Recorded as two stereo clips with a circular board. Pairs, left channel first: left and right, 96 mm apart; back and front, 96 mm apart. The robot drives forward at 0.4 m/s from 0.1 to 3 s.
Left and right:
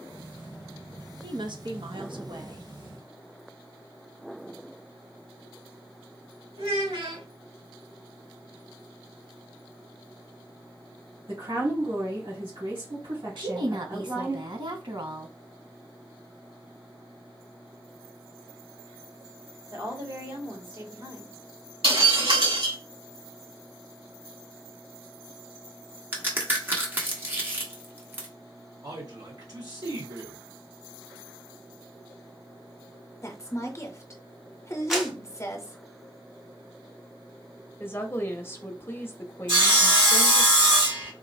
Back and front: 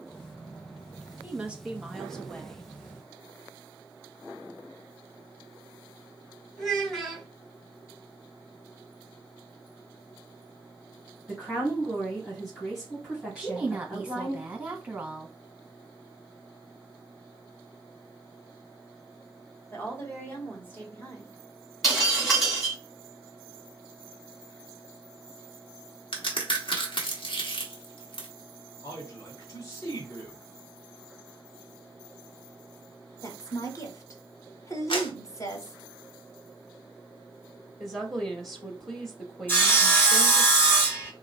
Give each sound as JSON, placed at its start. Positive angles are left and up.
{"t": 1.2, "sound": "a woman speaking", "azimuth_deg": -65, "distance_m": 0.9}
{"t": 6.6, "sound": "a child speaking", "azimuth_deg": -90, "distance_m": 2.0}
{"t": 11.3, "sound": "a woman speaking", "azimuth_deg": -90, "distance_m": 2.0}
{"t": 13.4, "sound": "a woman speaking", "azimuth_deg": -75, "distance_m": 1.0}
{"t": 19.7, "sound": "a woman speaking", "azimuth_deg": -115, "distance_m": 2.0}
{"t": 21.8, "sound": "breaking glass", "azimuth_deg": -85, "distance_m": 2.5}
{"t": 26.1, "sound": "a crack", "azimuth_deg": -160, "distance_m": 1.1}
{"t": 28.8, "sound": "a man speaking", "azimuth_deg": -130, "distance_m": 2.5}
{"t": 33.2, "sound": "a woman speaking", "azimuth_deg": 140, "distance_m": 1.0}
{"t": 34.9, "sound": "a clap", "azimuth_deg": -175, "distance_m": 0.9}
{"t": 37.8, "sound": "a woman speaking", "azimuth_deg": 95, "distance_m": 0.6}
{"t": 39.5, "sound": "sawing", "azimuth_deg": -110, "distance_m": 2.0}